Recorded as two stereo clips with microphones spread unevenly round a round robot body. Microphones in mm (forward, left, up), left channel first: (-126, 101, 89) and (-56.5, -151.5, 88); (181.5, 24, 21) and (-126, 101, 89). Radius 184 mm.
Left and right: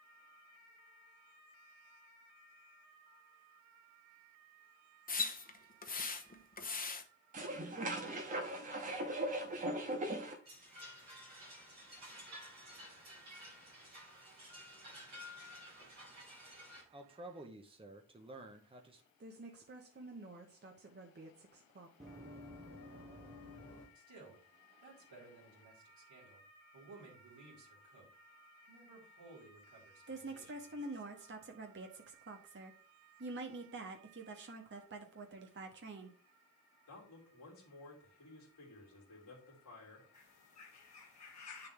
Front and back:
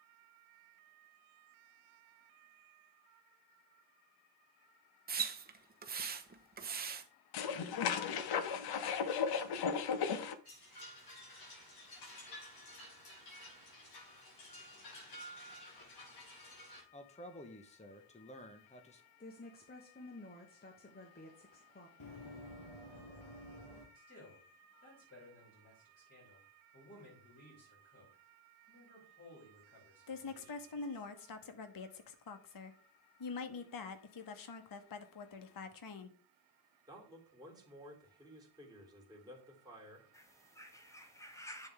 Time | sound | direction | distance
5.1 | a splash | 110° left | 1.0 m
7.3 | dishes clattering | 10° right | 0.8 m
10.4 | a chime | 15° right | 5.5 m
16.9 | a man speaking | 25° right | 0.9 m
19.2 | a woman speaking | 45° right | 1.1 m
22.0 | running footsteps | 10° right | 1.1 m
23.9 | a man speaking | 75° right | 3 m
30.1 | a woman speaking | 25° right | 1.2 m
36.9 | a man speaking | 85° left | 3 m
40.1 | a bird | 75° left | 1.0 m